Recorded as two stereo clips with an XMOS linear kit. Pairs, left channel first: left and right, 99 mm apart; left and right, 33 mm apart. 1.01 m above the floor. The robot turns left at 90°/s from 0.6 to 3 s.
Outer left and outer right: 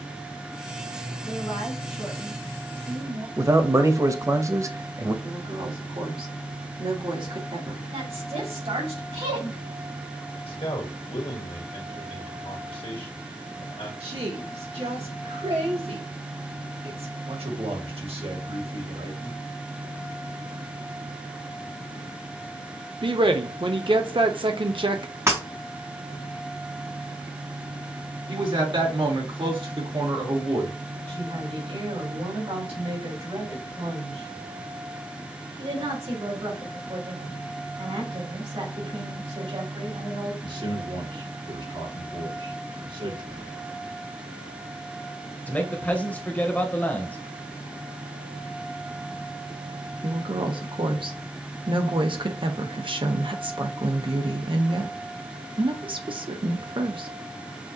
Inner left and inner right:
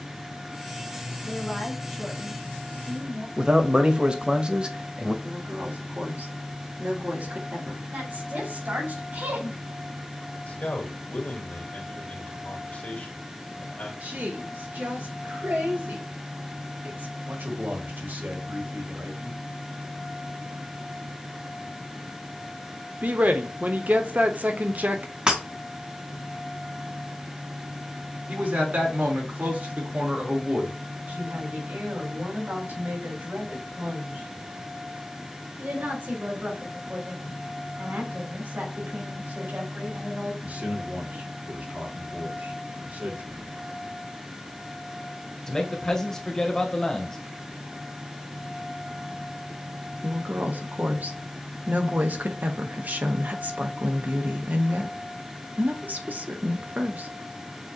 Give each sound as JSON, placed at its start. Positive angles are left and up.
{"t": 1.2, "sound": "a woman speaking", "azimuth_deg": 60, "distance_m": 2.0}
{"t": 3.4, "sound": "a man speaking", "side_deg": -30, "distance_m": 0.8}
{"t": 5.2, "sound": "a woman speaking", "side_deg": -60, "distance_m": 1.9}
{"t": 7.9, "sound": "a woman speaking", "side_deg": -85, "distance_m": 3.0}
{"t": 10.5, "sound": "a man speaking", "side_deg": 70, "distance_m": 1.9}
{"t": 14.0, "sound": "a woman speaking", "side_deg": -85, "distance_m": 2.5}
{"t": 17.2, "sound": "a man speaking", "side_deg": -85, "distance_m": 1.9}
{"t": 23.0, "sound": "a man speaking", "side_deg": -60, "distance_m": 0.8}
{"t": 25.3, "sound": "breaking glass", "side_deg": -25, "distance_m": 1.1}
{"t": 28.3, "sound": "a man speaking", "side_deg": -60, "distance_m": 2.0}
{"t": 31.1, "sound": "a woman speaking", "side_deg": -85, "distance_m": 3.0}
{"t": 35.6, "sound": "a woman speaking", "side_deg": -80, "distance_m": 3.0}
{"t": 40.4, "sound": "a man speaking", "side_deg": -60, "distance_m": 3.0}
{"t": 45.5, "sound": "a man speaking", "side_deg": 15, "distance_m": 1.0}
{"t": 50.0, "sound": "a woman speaking", "side_deg": -60, "distance_m": 0.9}